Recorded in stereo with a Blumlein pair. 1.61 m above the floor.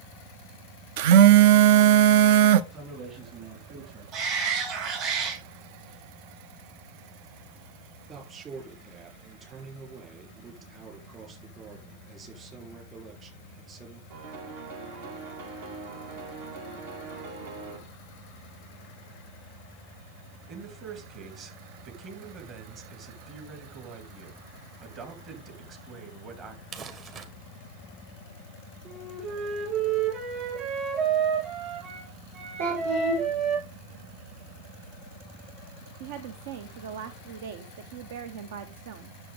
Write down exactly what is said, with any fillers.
Stopped short of that, and turning away, looked out across the garden, as if some recollection had suddenly In the first case, the kingdom of ends is a theoretical idea, adopted to explain what act. He had been saying for the last three days that he would bury him by the stone.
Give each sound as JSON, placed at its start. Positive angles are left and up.
{"t": 1.0, "sound": "a phone buzzing", "azimuth_deg": -50, "distance_m": 0.6}
{"t": 2.7, "sound": "a man speaking", "azimuth_deg": -35, "distance_m": 5.0}
{"t": 4.1, "sound": "a shout", "azimuth_deg": -40, "distance_m": 7.5}
{"t": 8.1, "sound": "a man speaking", "azimuth_deg": -25, "distance_m": 4.5}
{"t": 14.1, "sound": "a piano", "azimuth_deg": -55, "distance_m": 2.0}
{"t": 20.5, "sound": "a man speaking", "azimuth_deg": -30, "distance_m": 3.0}
{"t": 26.7, "sound": "crumpling", "azimuth_deg": -30, "distance_m": 1.7}
{"t": 28.9, "sound": "a flute", "azimuth_deg": -25, "distance_m": 5.0}
{"t": 32.6, "sound": "a child speaking", "azimuth_deg": -60, "distance_m": 3.5}
{"t": 36.0, "sound": "a woman speaking", "azimuth_deg": -55, "distance_m": 0.8}